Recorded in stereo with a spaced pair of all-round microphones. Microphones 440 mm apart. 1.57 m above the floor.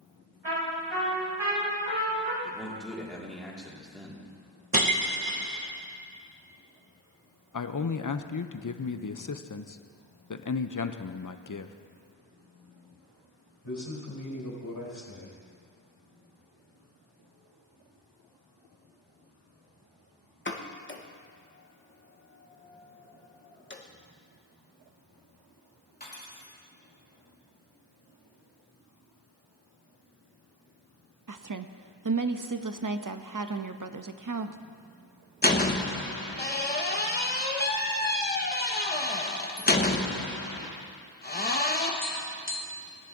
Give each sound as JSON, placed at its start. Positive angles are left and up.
{"t": 0.4, "sound": "a trumpet", "side_deg": -80, "distance_m": 4.5}
{"t": 2.4, "sound": "a man speaking", "side_deg": 0, "distance_m": 1.9}
{"t": 4.7, "sound": "breaking glass", "side_deg": -50, "distance_m": 1.0}
{"t": 7.5, "sound": "a man speaking", "side_deg": 45, "distance_m": 0.5}
{"t": 13.6, "sound": "a man speaking", "side_deg": 55, "distance_m": 3.5}
{"t": 20.4, "sound": "a pop", "side_deg": 25, "distance_m": 0.9}
{"t": 26.0, "sound": "cutlery clinking", "side_deg": 20, "distance_m": 2.0}
{"t": 31.3, "sound": "a woman speaking", "side_deg": -45, "distance_m": 0.5}
{"t": 35.4, "sound": "a door slam", "side_deg": 20, "distance_m": 1.1}
{"t": 42.0, "sound": "tapping", "side_deg": 85, "distance_m": 1.0}